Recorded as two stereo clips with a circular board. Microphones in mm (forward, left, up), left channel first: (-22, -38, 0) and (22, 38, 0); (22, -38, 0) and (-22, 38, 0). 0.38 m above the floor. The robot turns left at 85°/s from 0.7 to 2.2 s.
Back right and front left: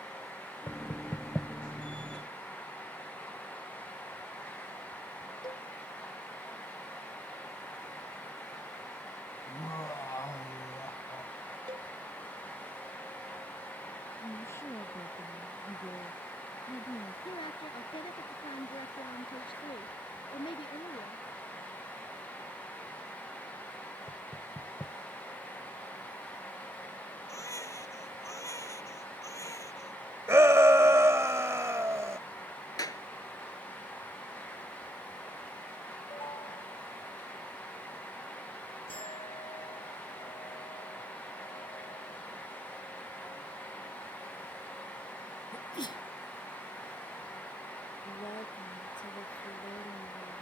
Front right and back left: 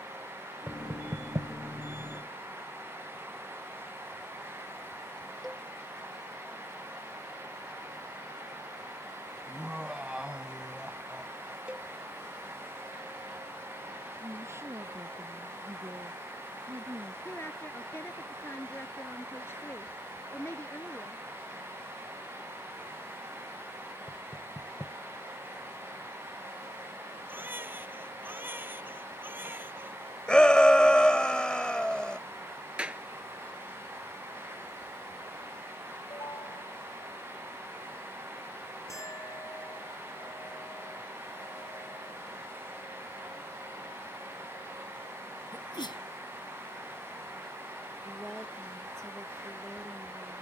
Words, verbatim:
I'm sure you will. Maybe hereafter I'll get up at the time directly on page three. Or maybe earlier. Welcome to the floating world.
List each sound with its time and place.
0.7 s knocking: 145° right; by 1.5 s 145° left
5.4 s a cowbell: 150° right
9.5 s laughter: 160° right
11.7 s a cowbell: 40° left
14.2 s a woman speaking: straight behind
17.2 s a woman speaking: 125° right
24.1 s knocking: 70° right
27.3 s a baby crying: 175° right
30.3 s a shout: 15° left
32.8 s a clap: 165° right
36.1 s a ringtone: 95° right
38.9 s a clink: 115° right
45.5 s a sneeze: 90° right
48.0 s a woman speaking: 145° right